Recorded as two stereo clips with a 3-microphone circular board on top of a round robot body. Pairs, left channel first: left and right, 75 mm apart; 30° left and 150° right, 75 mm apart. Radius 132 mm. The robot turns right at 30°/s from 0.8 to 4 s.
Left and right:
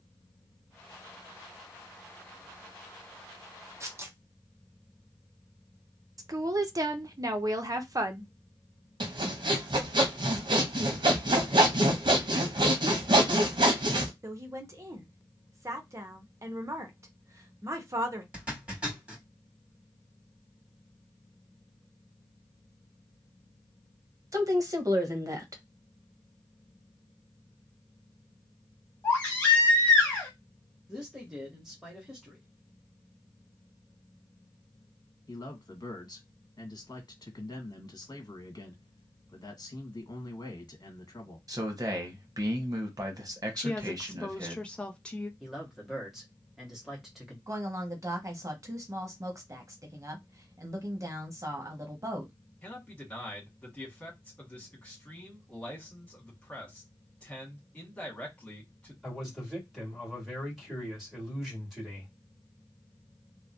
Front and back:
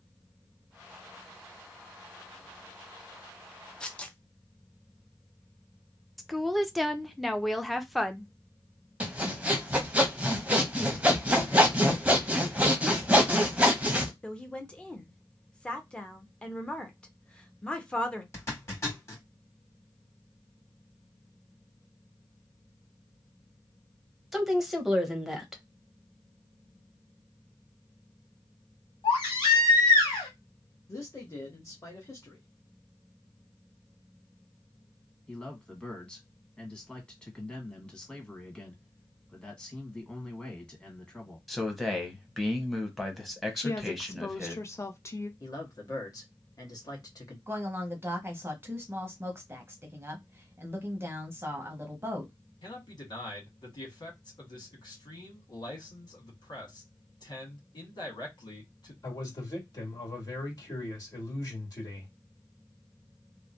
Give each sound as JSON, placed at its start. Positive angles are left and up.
{"t": 3.8, "sound": "tearing paper", "azimuth_deg": -45, "distance_m": 0.7}
{"t": 6.2, "sound": "a woman speaking", "azimuth_deg": -60, "distance_m": 0.7}
{"t": 9.0, "sound": "sawing", "azimuth_deg": -75, "distance_m": 0.8}
{"t": 14.2, "sound": "a woman speaking", "azimuth_deg": -45, "distance_m": 0.9}
{"t": 18.3, "sound": "a zipper", "azimuth_deg": -15, "distance_m": 2.0}
{"t": 24.3, "sound": "a woman speaking", "azimuth_deg": -65, "distance_m": 1.1}
{"t": 29.0, "sound": "a baby crying", "azimuth_deg": 20, "distance_m": 0.8}
{"t": 30.9, "sound": "a man speaking", "azimuth_deg": -10, "distance_m": 1.1}
{"t": 35.3, "sound": "a man speaking", "azimuth_deg": 105, "distance_m": 1.4}
{"t": 41.5, "sound": "a man speaking", "azimuth_deg": -55, "distance_m": 1.2}
{"t": 43.6, "sound": "a woman speaking", "azimuth_deg": 25, "distance_m": 0.8}
{"t": 45.4, "sound": "a man speaking", "azimuth_deg": -5, "distance_m": 1.4}
{"t": 47.5, "sound": "a woman speaking", "azimuth_deg": -105, "distance_m": 1.0}
{"t": 52.6, "sound": "a man speaking", "azimuth_deg": 15, "distance_m": 1.7}
{"t": 59.0, "sound": "a man speaking", "azimuth_deg": -5, "distance_m": 2.0}